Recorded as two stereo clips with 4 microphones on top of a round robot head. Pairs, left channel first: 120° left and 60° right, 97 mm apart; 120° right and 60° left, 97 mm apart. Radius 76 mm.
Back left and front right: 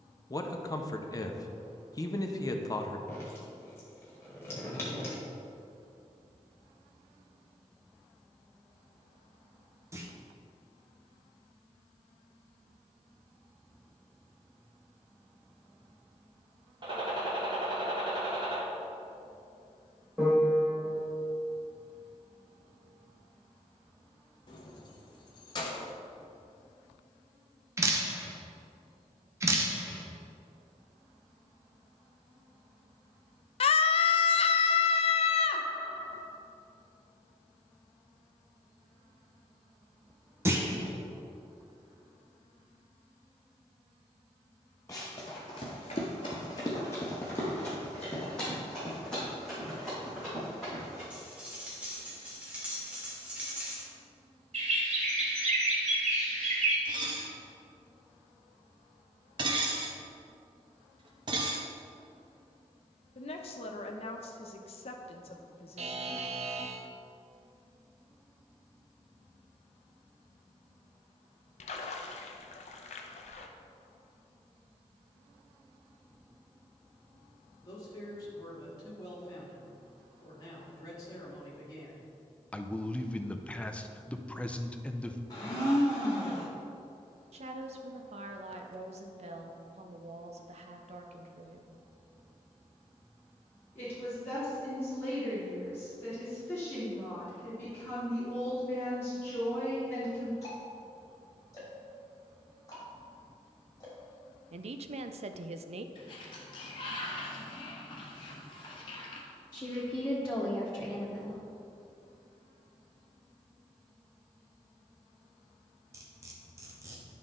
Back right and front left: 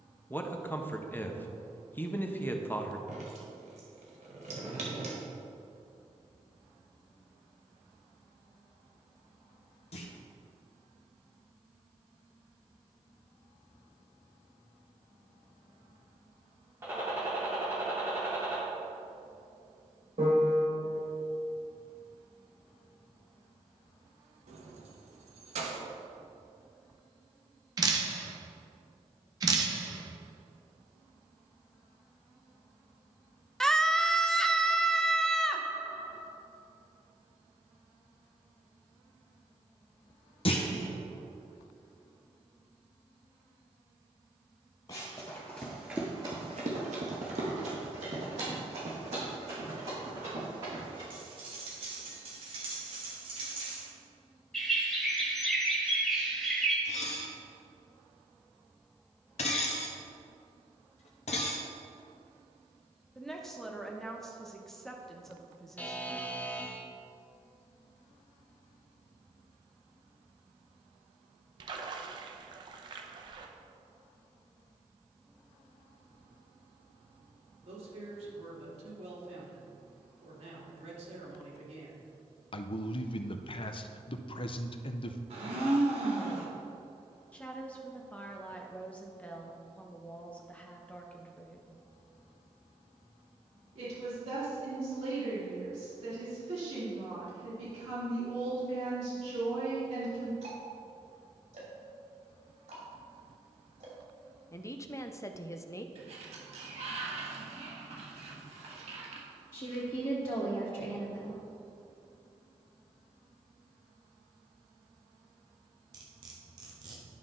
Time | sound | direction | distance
0.3 | a man speaking | 170° left | 0.8 m
3.1 | dripping | 60° left | 1.2 m
9.9 | a clunk | 120° right | 1.1 m
16.8 | a gunshot | 10° right | 2 m
20.2 | a piano | 25° left | 2 m
24.5 | keys jangling | 75° left | 1.1 m
27.8 | dripping | 5° left | 1.1 m
33.6 | a scream | 150° left | 0.6 m
40.5 | a clunk | 120° right | 1.3 m
44.9 | running footsteps | 175° right | 2 m
51.1 | cutlery clinking | 20° left | 2 m
54.5 | a bird | 35° right | 1.4 m
56.9 | dishes clattering | 105° right | 0.9 m
63.1 | a woman speaking | 150° left | 0.9 m
65.8 | a buzzer | 50° right | 0.7 m
71.6 | a splash | 105° left | 0.6 m
77.6 | a man speaking | 70° left | 2.5 m
82.5 | a man speaking | 160° right | 0.5 m
85.3 | a blender | 70° left | 2.5 m
87.3 | a woman speaking | 45° right | 1.0 m
93.8 | a woman speaking | 55° left | 3 m
100.4 | ticking | 65° left | 2.5 m
104.5 | a woman speaking | 65° right | 0.5 m
106.0 | a sliding door | 80° left | 1.3 m
109.5 | a woman speaking | 170° right | 1.4 m
115.9 | cutlery clinking | 5° left | 1.2 m